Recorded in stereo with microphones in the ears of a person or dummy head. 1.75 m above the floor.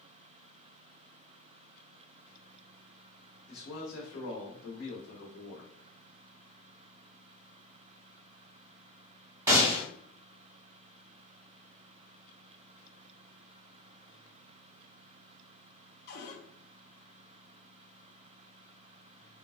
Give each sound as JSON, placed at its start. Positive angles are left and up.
{"t": 3.5, "sound": "a man speaking", "side_deg": 60, "distance_m": 1.0}
{"t": 9.5, "sound": "a gunshot", "side_deg": -10, "distance_m": 0.8}
{"t": 16.1, "sound": "a cupboard door", "side_deg": 65, "distance_m": 0.6}